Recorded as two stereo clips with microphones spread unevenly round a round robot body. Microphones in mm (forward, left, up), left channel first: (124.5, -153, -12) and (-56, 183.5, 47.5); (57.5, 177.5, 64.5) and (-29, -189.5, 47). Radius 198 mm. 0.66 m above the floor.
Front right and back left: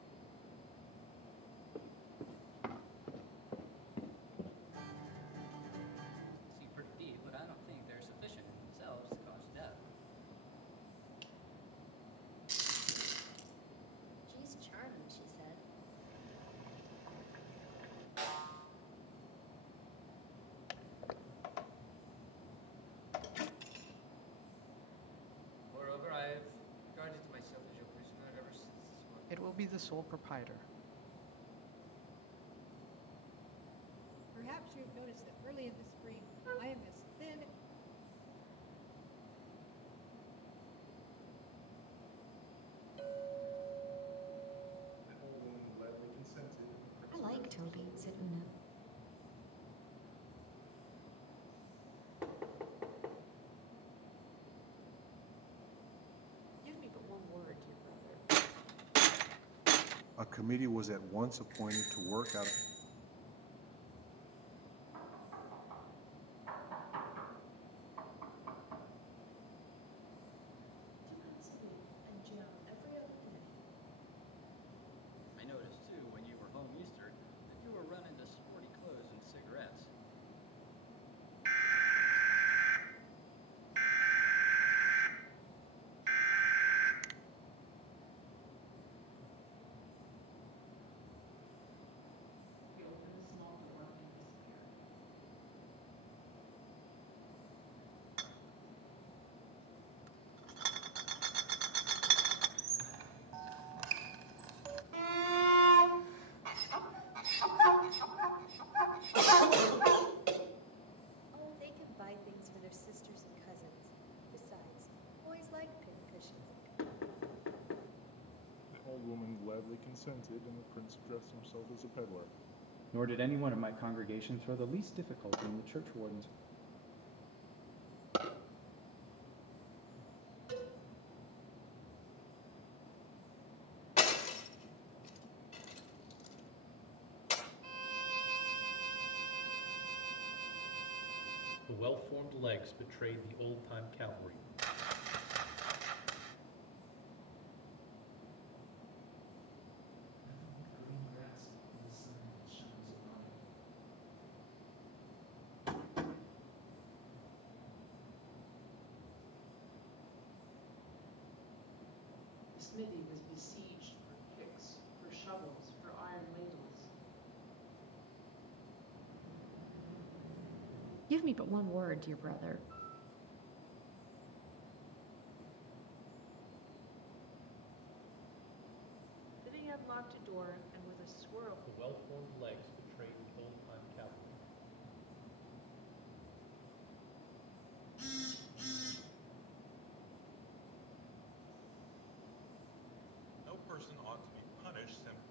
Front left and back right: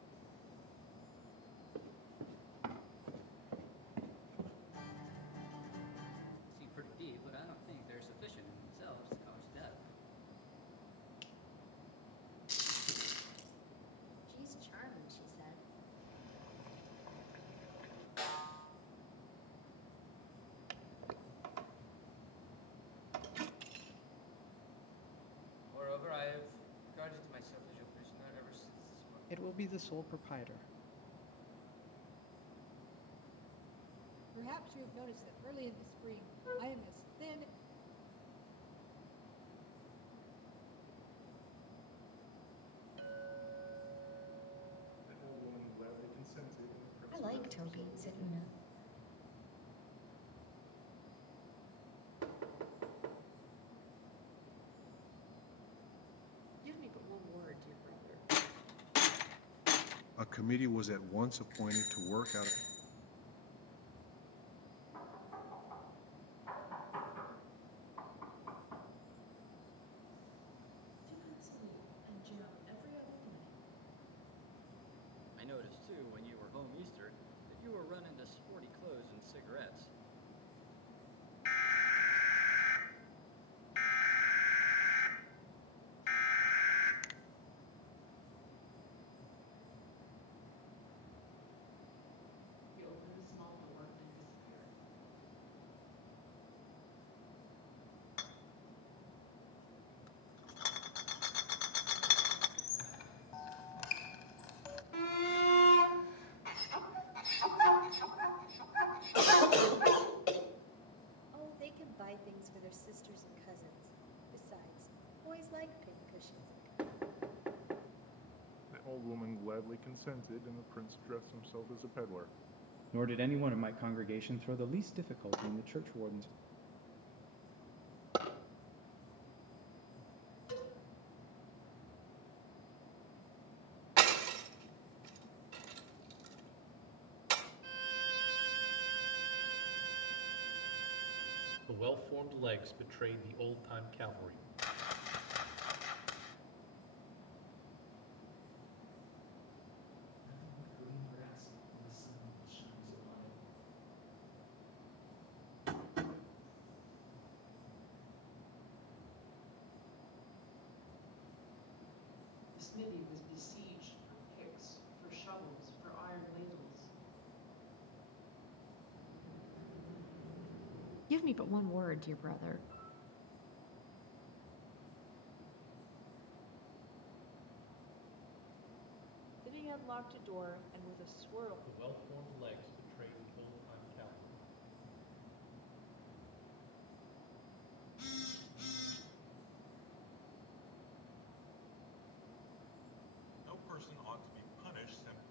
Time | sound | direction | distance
1.8 | running footsteps | 160° right | 3.5 m
4.7 | a guitar | 110° left | 1.8 m
6.5 | a man speaking | 140° left | 2 m
9.1 | a finger snap | 35° left | 0.8 m
12.5 | a crack | 90° left | 6 m
14.3 | a woman speaking | 130° left | 2.5 m
16.0 | boiling | 60° left | 3 m
18.2 | a snare drum | 75° left | 7 m
20.7 | a toilet flushing | 50° right | 0.7 m
23.6 | cutlery clinking | 160° right | 3.5 m
25.7 | a man speaking | 55° left | 3 m
29.3 | a man speaking | 145° left | 0.6 m
34.3 | a woman speaking | 165° right | 1.2 m
36.5 | a flute | 150° left | 0.6 m
43.0 | a clink | 165° right | 2.5 m
45.1 | a man speaking | 100° left | 9.5 m
47.1 | a woman speaking | 75° left | 3 m
52.2 | knocking | 150° right | 1.7 m
56.6 | a woman speaking | 165° right | 2.5 m
58.3 | a rattle | 115° left | 0.5 m
60.2 | a man speaking | 30° left | 0.6 m
61.5 | a bicycle bell | 85° left | 8.5 m
64.9 | knocking | 160° left | 3.5 m
71.1 | a woman speaking | 100° left | 9.5 m
75.4 | a man speaking | 75° right | 1.2 m
81.5 | an alarm | 75° left | 3.5 m
87.0 | a finger snap | 85° left | 0.7 m
92.8 | a woman speaking | 50° left | 8 m
98.2 | a rattle | 90° left | 1.5 m
102.6 | a squeak | 100° left | 1.0 m
104.9 | a shout | 145° left | 3.5 m
109.2 | a cough | 90° left | 4.5 m
111.3 | a woman speaking | 170° right | 2.5 m
116.8 | knocking | 20° right | 0.9 m
118.7 | a man speaking | 25° right | 0.5 m
122.9 | a man speaking | 160° right | 0.7 m
125.3 | chopping | 175° left | 4 m
130.5 | a cowbell | 120° left | 9 m
134.0 | breaking glass | 135° right | 1.6 m
137.6 | a violin | 160° right | 1.0 m
141.7 | a man speaking | 120° right | 1.3 m
144.6 | a whoosh | 100° left | 1.2 m
150.2 | a man speaking | 60° left | 9 m
155.7 | tapping | 160° right | 2 m
162.5 | a woman speaking | 40° left | 8.5 m
168.9 | a sliding door | 85° left | 9.5 m
171.1 | a woman speaking | 75° left | 0.9 m
172.7 | a piano | 140° left | 9 m
179.4 | a woman speaking | straight behind | 1.8 m
181.7 | a man speaking | 115° left | 2.5 m
188.0 | a phone buzzing | 25° left | 9 m
193.4 | a man speaking | 115° left | 2.5 m